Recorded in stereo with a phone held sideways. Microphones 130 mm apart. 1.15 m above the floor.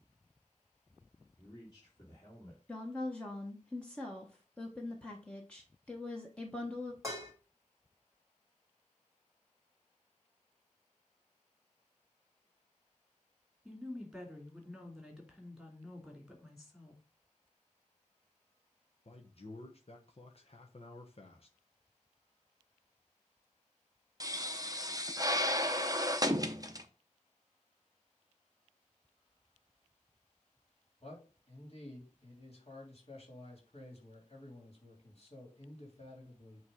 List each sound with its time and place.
1.4 s a man speaking: 35° left (ahead or behind), 3.5 m
2.7 s a woman speaking: 10° left (ahead or behind), 1.0 m
7.0 s dishes clattering: 25° right (ahead or behind), 2 m
13.7 s a woman speaking: 5° right (ahead or behind), 2.5 m
19.1 s a man speaking: 50° left (ahead or behind), 1.0 m
24.2 s a pop: 30° right (ahead or behind), 0.8 m
31.0 s a man speaking: 50° left (ahead or behind), 3 m